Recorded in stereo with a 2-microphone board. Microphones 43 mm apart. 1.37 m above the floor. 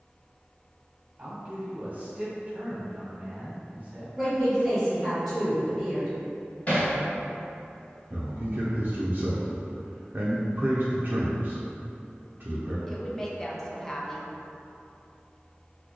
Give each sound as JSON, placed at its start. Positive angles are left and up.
{"t": 1.2, "sound": "a man speaking", "side_deg": -35, "distance_m": 0.8}
{"t": 4.2, "sound": "a woman speaking", "side_deg": -10, "distance_m": 1.9}
{"t": 6.7, "sound": "hammering", "side_deg": 35, "distance_m": 0.9}
{"t": 8.1, "sound": "a man speaking", "side_deg": -45, "distance_m": 0.5}
{"t": 12.9, "sound": "a woman speaking", "side_deg": 10, "distance_m": 0.5}